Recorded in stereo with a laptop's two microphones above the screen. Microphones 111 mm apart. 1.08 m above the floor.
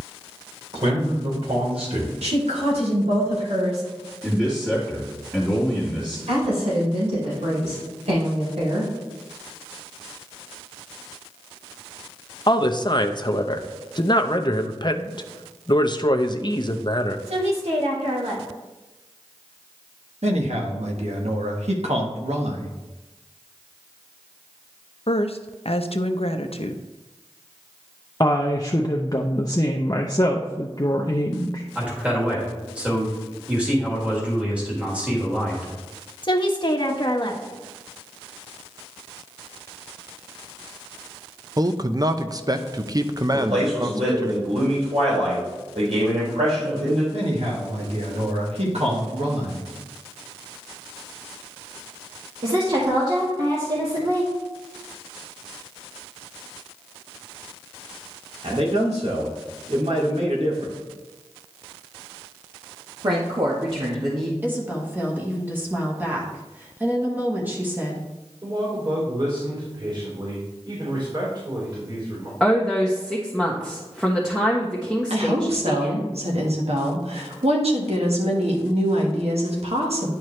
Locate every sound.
0.7 s a man speaking: 65° right (ahead or behind), 3.5 m
2.2 s a woman speaking: 80° right, 3 m
4.2 s a man speaking: centre (ahead or behind), 2 m
6.3 s a woman speaking: 85° right, 3.5 m
12.5 s a woman speaking: 40° left (ahead or behind), 0.7 m
17.3 s a woman speaking: 70° right (ahead or behind), 2 m
20.2 s a man speaking: 80° right, 1.3 m
25.1 s a woman speaking: 65° left (ahead or behind), 0.7 m
28.2 s a woman speaking: 35° left (ahead or behind), 0.7 m
31.8 s a man speaking: 10° right (ahead or behind), 2 m
36.2 s a woman speaking: 45° left (ahead or behind), 1.3 m
41.6 s a man speaking: 35° right (ahead or behind), 0.7 m
43.3 s a man speaking: 80° right, 3.5 m
47.1 s a man speaking: 70° right (ahead or behind), 1.8 m
52.4 s a woman speaking: 50° right (ahead or behind), 1.6 m
58.4 s a man speaking: 75° right (ahead or behind), 2.5 m
63.0 s a woman speaking: 45° right (ahead or behind), 1.6 m
64.4 s a woman speaking: 15° right (ahead or behind), 1.2 m
68.4 s a man speaking: 45° right (ahead or behind), 3.5 m
72.4 s a woman speaking: 5° right (ahead or behind), 1.3 m
75.1 s a woman speaking: 70° right (ahead or behind), 1.5 m